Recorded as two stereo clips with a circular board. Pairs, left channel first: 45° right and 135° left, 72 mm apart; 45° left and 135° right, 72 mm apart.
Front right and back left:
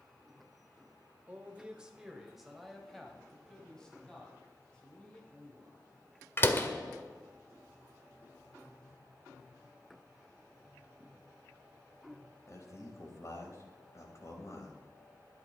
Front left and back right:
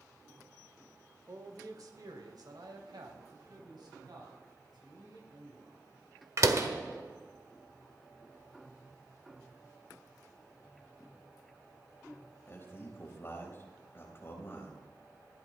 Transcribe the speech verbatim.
All the experience that I have had with goodness of God to me and you. As the eagle flies about twelve miles.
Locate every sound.
1.3 s a man speaking: 165° right, 1.4 m; by 5.8 s 120° right, 5 m
6.4 s a door slam: 95° right, 1.3 m
12.5 s a man speaking: 10° right, 3 m